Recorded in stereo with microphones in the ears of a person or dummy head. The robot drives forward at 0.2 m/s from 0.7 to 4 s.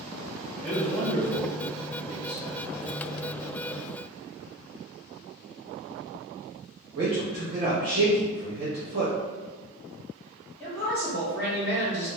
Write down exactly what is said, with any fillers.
It was wonderful. Rachel took it up, shaking from head to foot. Impossible for any man to just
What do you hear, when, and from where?
0.6 s a man speaking: 5° left (ahead or behind), 0.6 m; by 2.6 s centre (ahead or behind), 0.9 m
7.0 s a man speaking: 30° right (ahead or behind), 0.8 m
10.6 s a woman speaking: 10° left (ahead or behind), 0.8 m